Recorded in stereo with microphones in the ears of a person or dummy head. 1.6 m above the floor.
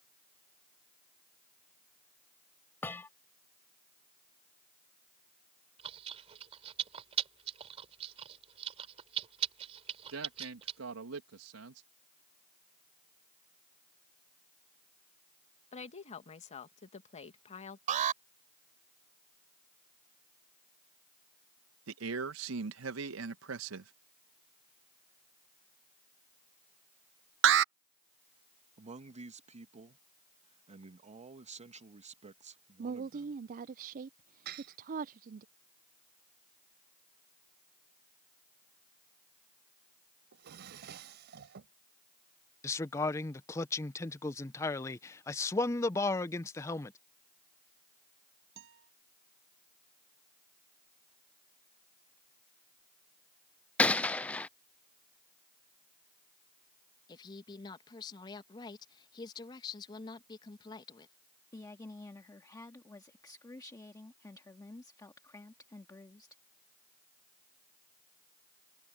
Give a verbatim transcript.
Jack ain't got a lick of sense. But I did help myself to the plate piled. The air seemed heavy and oppressive. Among these people, and in all essential respects, moldy and out of shape, it tottered into... Disregarding the clutching tentacles entirely, I swung the bar against the helmet. If he be not personally upright, his directions will not be complied with. The agony in her head was excruciating, and her limbs felt cramped and bruised.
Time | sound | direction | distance
2.8 | a thud | 15° left (ahead or behind) | ?
5.8 | chewing | 30° right (ahead or behind) | ?
10.1 | a man speaking | 85° right | ?
15.7 | a woman speaking | 40° left (ahead or behind) | ?
17.9 | an alarm | 40° right (ahead or behind) | ?
21.9 | a man speaking | 75° right (ahead or behind) | ?
27.4 | an alarm | 65° right (ahead or behind) | ?
28.8 | a man speaking | 35° right (ahead or behind) | ?
32.8 | a woman speaking | 45° right (ahead or behind) | ?
34.5 | dishes clattering | 55° right (ahead or behind) | ?
40.3 | a drawer | 55° right (ahead or behind) | ?
42.6 | a man speaking | 20° left (ahead or behind) | ?
48.6 | a guitar | 70° right (ahead or behind) | ?
53.8 | a gunshot | 10° left (ahead or behind) | ?
57.1 | a woman speaking | 25° left (ahead or behind) | ?
61.5 | a woman speaking | 20° left (ahead or behind) | ?